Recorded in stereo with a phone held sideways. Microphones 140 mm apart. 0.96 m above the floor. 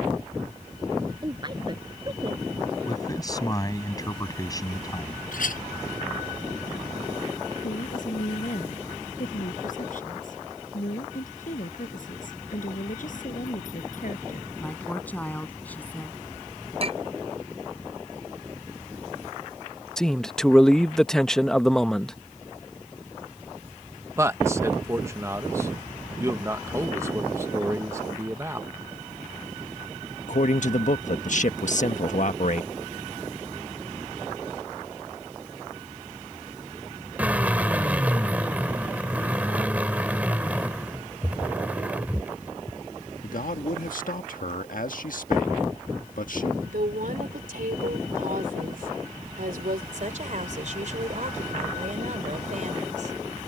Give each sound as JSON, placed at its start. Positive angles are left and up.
{"t": 1.2, "sound": "a woman speaking", "side_deg": -30}
{"t": 2.8, "sound": "a man speaking", "side_deg": 25}
{"t": 5.3, "sound": "a clink", "side_deg": 75}
{"t": 7.6, "sound": "a woman speaking", "side_deg": 65}
{"t": 14.6, "sound": "a woman speaking", "side_deg": 10}
{"t": 16.8, "sound": "a clink", "side_deg": -40}
{"t": 20.0, "sound": "a man speaking", "side_deg": 5}
{"t": 24.2, "sound": "a man speaking", "side_deg": -20}
{"t": 30.3, "sound": "a man speaking", "side_deg": 60}
{"t": 37.2, "sound": "a drill", "side_deg": -10}
{"t": 43.2, "sound": "a man speaking", "side_deg": 75}
{"t": 46.6, "sound": "a woman speaking", "side_deg": -80}
{"t": 49.9, "sound": "a woman speaking", "side_deg": -60}